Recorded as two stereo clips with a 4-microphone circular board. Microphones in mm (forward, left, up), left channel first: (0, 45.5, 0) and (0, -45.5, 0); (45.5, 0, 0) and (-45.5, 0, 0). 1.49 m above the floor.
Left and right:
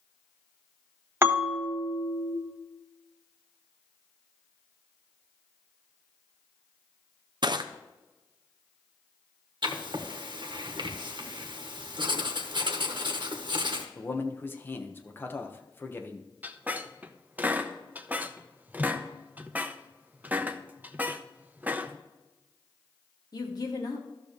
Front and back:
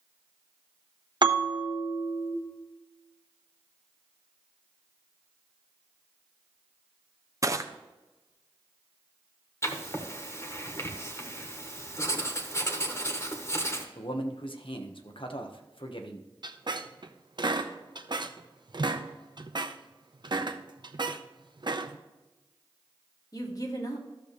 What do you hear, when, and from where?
1.2 s a bell: 150° right, 1.3 m
7.4 s crushing: 125° right, 0.6 m
9.6 s writing: 60° right, 1.3 m
13.9 s a man speaking: 25° left, 1.2 m
16.4 s a squeak: 160° right, 0.6 m
23.3 s a woman speaking: 50° left, 2 m